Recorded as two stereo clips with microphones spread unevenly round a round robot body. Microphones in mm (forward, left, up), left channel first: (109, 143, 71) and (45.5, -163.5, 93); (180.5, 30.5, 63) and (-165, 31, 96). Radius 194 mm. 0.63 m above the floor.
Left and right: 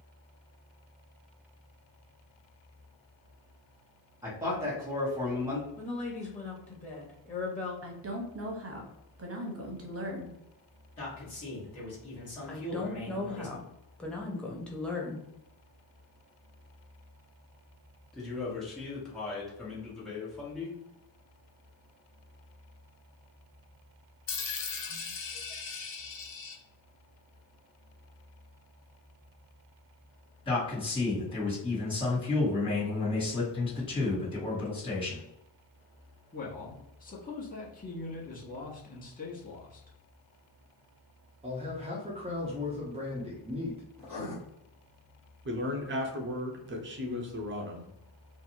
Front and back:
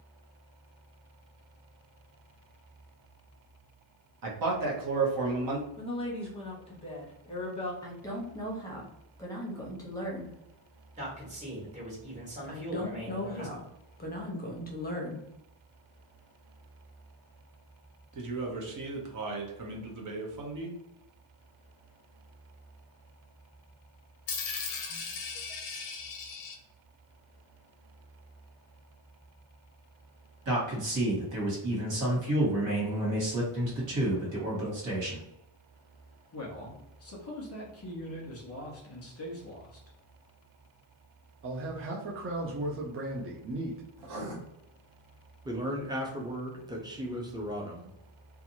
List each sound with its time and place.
4.2 s a man speaking: 175° left, 0.9 m
5.8 s a woman speaking: 45° left, 1.2 m
7.8 s a woman speaking: 70° right, 0.9 m
11.0 s a man speaking: 110° left, 1.8 m
12.5 s a woman speaking: straight ahead, 0.8 m
18.1 s a man speaking: 160° left, 0.9 m
24.3 s a dropped coin: 25° left, 0.7 m
30.4 s a man speaking: 145° left, 1.7 m
36.3 s a man speaking: 25° left, 1.2 m
41.4 s a man speaking: 160° right, 0.6 m
44.0 s writing: 165° left, 1.0 m
45.5 s a man speaking: 100° right, 0.7 m